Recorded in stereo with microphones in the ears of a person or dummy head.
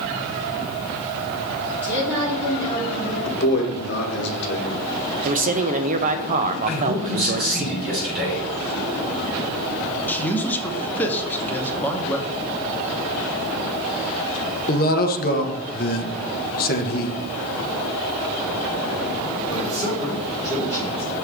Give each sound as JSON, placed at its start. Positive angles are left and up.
{"t": 1.8, "sound": "a woman speaking", "side_deg": -10, "distance_m": 2.0}
{"t": 3.2, "sound": "a man speaking", "side_deg": 60, "distance_m": 1.3}
{"t": 5.2, "sound": "a man speaking", "side_deg": -40, "distance_m": 0.6}
{"t": 6.7, "sound": "a man speaking", "side_deg": -50, "distance_m": 3.5}
{"t": 10.1, "sound": "a man speaking", "side_deg": 10, "distance_m": 0.8}
{"t": 14.7, "sound": "a man speaking", "side_deg": 50, "distance_m": 0.7}
{"t": 19.5, "sound": "a man speaking", "side_deg": -20, "distance_m": 3.5}